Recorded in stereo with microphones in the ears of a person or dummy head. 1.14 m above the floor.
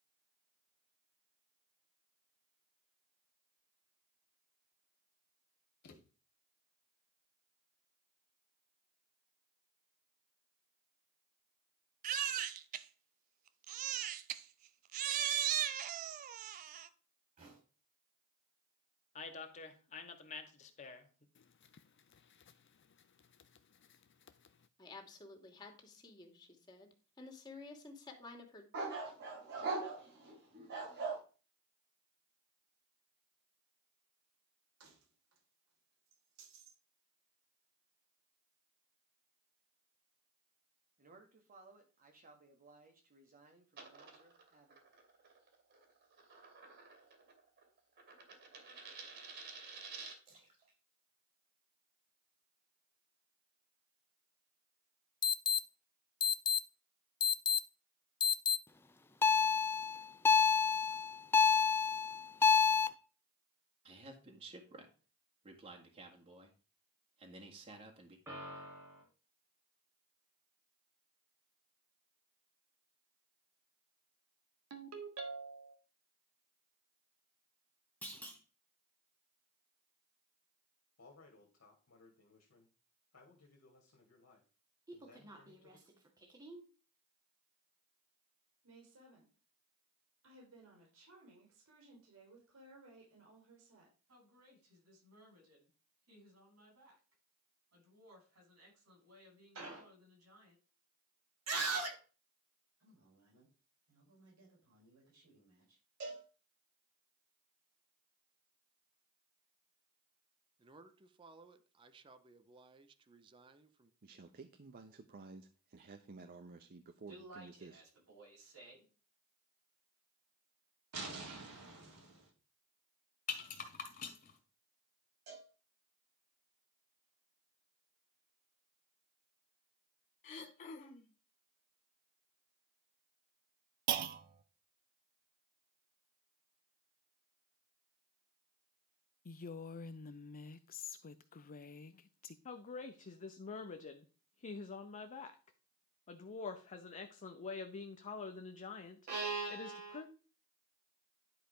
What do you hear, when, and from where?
5.8 s a thud: 50° left (ahead or behind), 1.4 m
12.0 s a baby crying: 45° right (ahead or behind), 0.7 m
17.4 s knocking: 35° right (ahead or behind), 4.5 m
19.1 s a man speaking: 35° left (ahead or behind), 2 m
21.4 s writing: 55° left (ahead or behind), 0.5 m
24.8 s a woman speaking: 20° left (ahead or behind), 2.5 m
28.7 s a dog barking: 55° right (ahead or behind), 4 m
34.8 s keys jangling: 85° right, 3 m
41.0 s a man speaking: 40° right (ahead or behind), 1.8 m
43.8 s a dropped coin: 55° right (ahead or behind), 2.5 m
50.2 s a splash: 35° right (ahead or behind), 4 m
55.2 s an alarm: 25° left (ahead or behind), 0.6 m
58.7 s a bell: 15° left (ahead or behind), 0.7 m
63.9 s a man speaking: 35° right (ahead or behind), 1.9 m
68.3 s a piano: 5° right (ahead or behind), 1.7 m
74.7 s a ringtone: 80° right, 1.6 m
78.0 s a clunk: 10° left (ahead or behind), 1.3 m
81.0 s a man speaking: 75° left (ahead or behind), 2.5 m
84.9 s a woman speaking: 15° right (ahead or behind), 1.8 m
88.6 s a woman speaking: 85° right, 4.5 m
94.1 s a woman speaking: 85° right, 6.5 m
99.5 s an explosion: 85° right, 5.5 m
101.5 s a scream: 75° right (ahead or behind), 3 m
102.8 s a man speaking: 80° right, 6 m
106.0 s a cowbell: 55° right (ahead or behind), 6 m
110.6 s a man speaking: 30° right (ahead or behind), 0.9 m
114.0 s a man speaking: 50° right (ahead or behind), 0.9 m
117.1 s a man speaking: 75° right (ahead or behind), 7.5 m
120.9 s an explosion: 80° right, 3 m
123.3 s a rattle: 45° left (ahead or behind), 2 m
125.3 s a cowbell: 50° right (ahead or behind), 6.5 m
130.2 s throat clearing: 45° left (ahead or behind), 1.0 m
133.9 s a clunk: 50° right (ahead or behind), 0.7 m
139.2 s a woman speaking: 45° left (ahead or behind), 0.6 m
142.4 s a woman speaking: 40° left (ahead or behind), 0.8 m
149.1 s a violin: 50° right (ahead or behind), 3 m